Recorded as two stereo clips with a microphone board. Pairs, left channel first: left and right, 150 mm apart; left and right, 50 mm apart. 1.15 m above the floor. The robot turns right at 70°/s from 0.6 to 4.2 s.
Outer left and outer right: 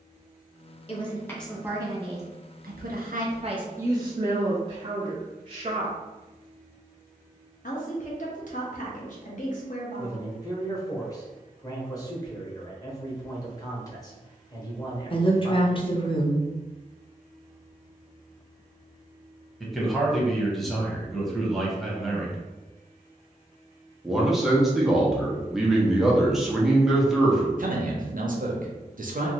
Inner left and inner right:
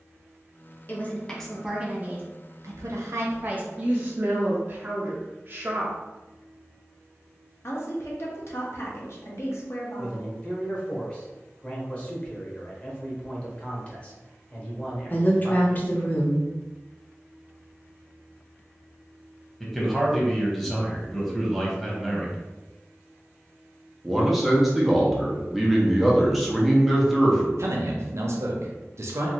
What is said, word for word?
It was an excellent bargain I made. I put a high price. You smell of powder. Shop. Allison picked up the top package, a big square bottle. With an inferior force, Grant was superior at every point of contest, and he won every I looked fight. round the room. It can hardly be your desire to go through life unmarried. One ascends the altar, leaving the others swinging their thurifer. Fanahin now spoke. Describe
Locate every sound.
0.9 s a woman speaking: 135° left, 0.9 m; by 3.7 s 30° right, 0.9 m
3.8 s a woman speaking: 155° right, 0.5 m; by 6.0 s 125° right, 0.5 m
7.6 s a woman speaking: 60° left (ahead or behind), 0.9 m
10.0 s a man speaking: 25° left (ahead or behind), 0.9 m
15.1 s a woman speaking: 35° left (ahead or behind), 0.7 m
19.6 s a man speaking: centre (ahead or behind), 0.7 m
24.0 s a man speaking: centre (ahead or behind), 0.8 m
27.6 s a man speaking: 65° right (ahead or behind), 0.7 m